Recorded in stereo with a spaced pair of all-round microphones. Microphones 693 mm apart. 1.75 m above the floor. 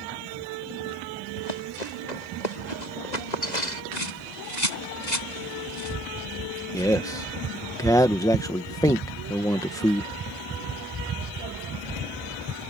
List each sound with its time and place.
1.4 s running footsteps: 75° left (ahead or behind); by 3.8 s 80° left
3.9 s a bird: 80° left
6.7 s a man speaking: 5° left (ahead or behind)